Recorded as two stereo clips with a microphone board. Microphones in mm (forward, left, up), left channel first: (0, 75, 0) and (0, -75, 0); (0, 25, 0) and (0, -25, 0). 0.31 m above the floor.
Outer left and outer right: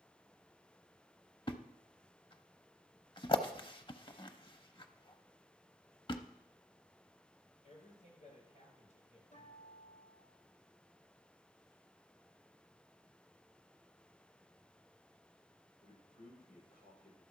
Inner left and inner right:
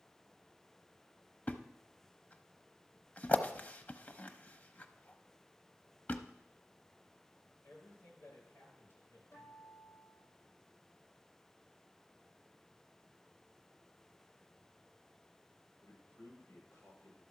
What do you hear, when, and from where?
1.5 s a thud: 35° left (ahead or behind), 0.7 m
7.6 s a man speaking: 55° left (ahead or behind), 6 m
9.3 s a guitar: 65° left (ahead or behind), 7 m
15.8 s a man speaking: 80° left, 7 m